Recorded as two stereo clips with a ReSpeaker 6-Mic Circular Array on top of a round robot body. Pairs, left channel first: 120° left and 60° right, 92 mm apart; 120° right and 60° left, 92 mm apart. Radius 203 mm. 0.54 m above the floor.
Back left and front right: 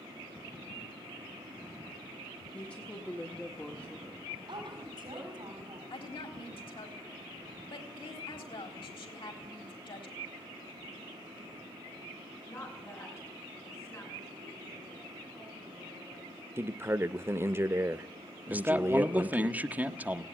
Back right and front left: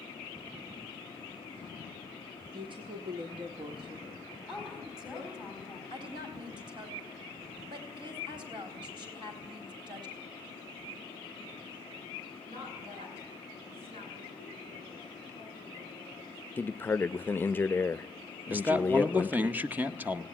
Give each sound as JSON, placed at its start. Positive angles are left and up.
{"t": 2.5, "sound": "a woman speaking", "azimuth_deg": 45, "distance_m": 1.7}
{"t": 4.5, "sound": "a woman speaking", "azimuth_deg": -20, "distance_m": 5.0}
{"t": 5.9, "sound": "a woman speaking", "azimuth_deg": 95, "distance_m": 4.0}
{"t": 12.4, "sound": "a woman speaking", "azimuth_deg": 60, "distance_m": 9.5}
{"t": 16.6, "sound": "a man speaking", "azimuth_deg": -80, "distance_m": 0.9}
{"t": 18.5, "sound": "a man speaking", "azimuth_deg": 5, "distance_m": 1.2}